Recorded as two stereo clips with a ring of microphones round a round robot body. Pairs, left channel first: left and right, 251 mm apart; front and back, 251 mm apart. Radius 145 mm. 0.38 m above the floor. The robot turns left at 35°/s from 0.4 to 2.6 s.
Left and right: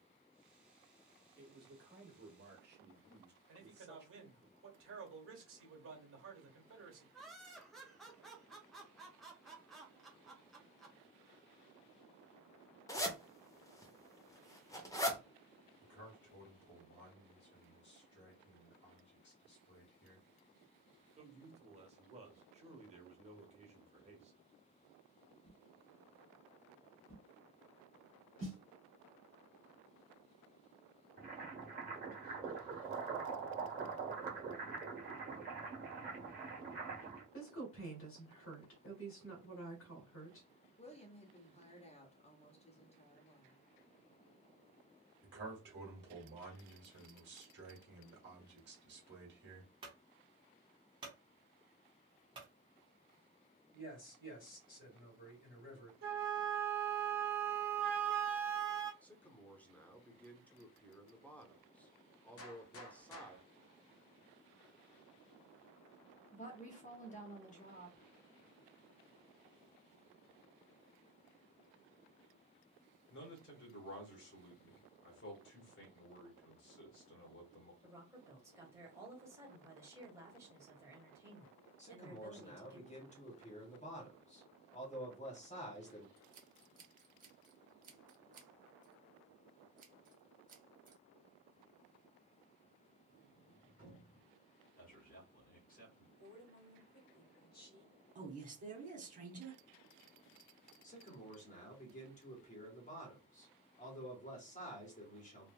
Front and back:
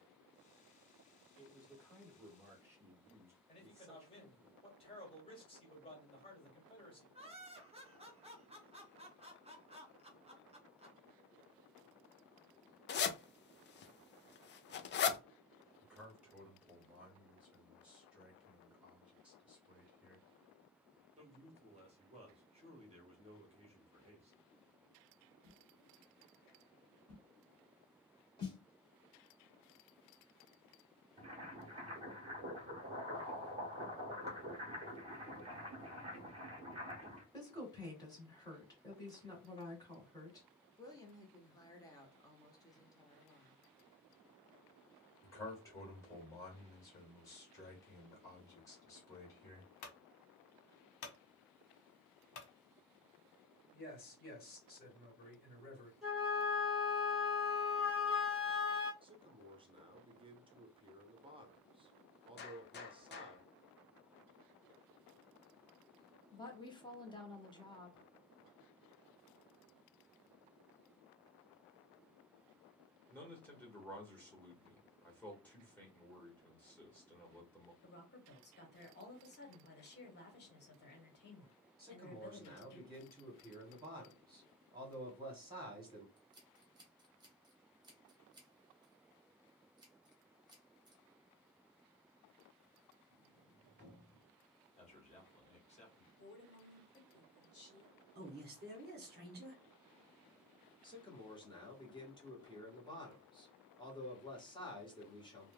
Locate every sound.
1.4 s a man speaking: 60° right, 1.4 m; by 4.5 s 105° right, 1.4 m
3.5 s a man speaking: 65° right, 1.5 m
7.1 s laughter: straight behind, 1.1 m
12.9 s a zipper: 20° left, 0.5 m
15.8 s a man speaking: 95° left, 2.0 m
21.2 s a man speaking: 135° right, 1.2 m
25.4 s a whoosh: 85° left, 1.5 m
28.4 s a snare drum: 65° left, 2 m
31.2 s boiling: 125° right, 1.4 m
37.3 s a woman speaking: 75° left, 2.0 m
40.8 s a woman speaking: 60° left, 0.8 m
45.2 s a man speaking: 75° right, 1.7 m
49.8 s a clunk: 15° right, 0.8 m
53.7 s a man speaking: 40° left, 2 m
56.0 s a flute: 90° right, 1.5 m
59.0 s a man speaking: 165° left, 0.8 m
62.4 s a gunshot: 50° left, 0.7 m
66.3 s a woman speaking: 60° left, 1.1 m
73.1 s a man speaking: 85° left, 1.3 m
77.8 s a woman speaking: 15° right, 1.4 m
81.8 s a man speaking: 120° left, 1.4 m
86.2 s scissors: 120° right, 0.9 m
93.1 s a sliding door: 80° left, 2 m
94.8 s a man speaking: 50° left, 1.5 m
96.2 s a woman speaking: 40° left, 1.9 m
98.2 s a man speaking: 140° right, 1.4 m
100.8 s a man speaking: 55° left, 1.4 m